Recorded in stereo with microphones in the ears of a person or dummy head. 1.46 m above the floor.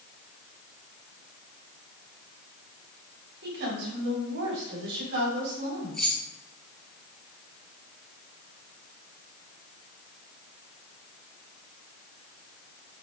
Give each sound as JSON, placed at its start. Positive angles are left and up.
{"t": 3.4, "sound": "a woman speaking", "side_deg": -65, "distance_m": 4.0}
{"t": 5.9, "sound": "keys jangling", "side_deg": 5, "distance_m": 1.9}